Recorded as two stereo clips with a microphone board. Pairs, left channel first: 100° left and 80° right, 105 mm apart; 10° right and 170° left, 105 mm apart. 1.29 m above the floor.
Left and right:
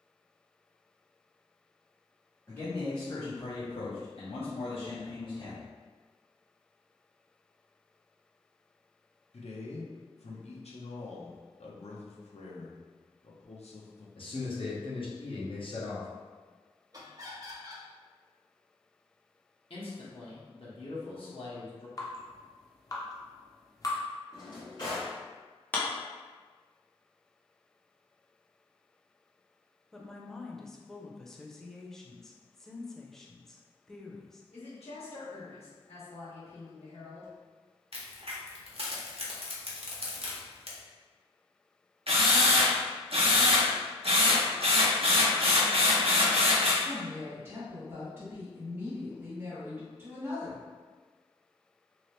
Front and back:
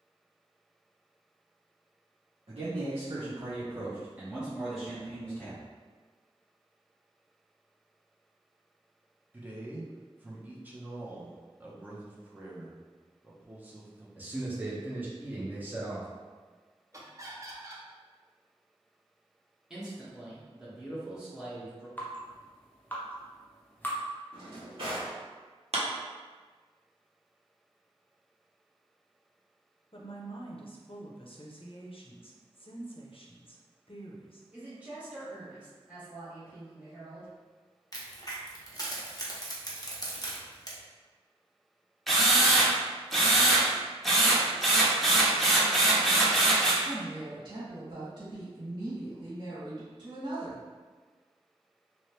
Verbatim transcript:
Again the excursion party approached, and once more the champagne was tapped. Today, from each and all, a breath of prayer, a pulse of the... As soon as they had finished eating, they set off. Instantly, the beautiful slave... But my mind is full of associations, sensations, theories. Is it jest or earnest? Asked Lottie, peeking the herald. And they are temple about to be immediately married to another.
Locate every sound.
2.5 s a man speaking: 165° left, 1.1 m; by 5.6 s 60° left, 1.3 m
9.3 s a man speaking: 95° left, 0.8 m
14.2 s a man speaking: 100° left, 0.9 m
16.9 s laughter: 130° right, 0.8 m
19.7 s a man speaking: 85° left, 1.0 m
22.0 s dripping: 55° left, 0.6 m
24.3 s a drawer: 145° left, 1.6 m
25.7 s a clap: 175° left, 0.7 m
29.9 s a woman speaking: 15° left, 0.6 m
34.5 s a woman speaking: 95° left, 1.5 m
37.9 s a crack: 65° right, 0.8 m
42.1 s a drill: 100° right, 0.9 m
46.8 s a woman speaking: 150° right, 2.0 m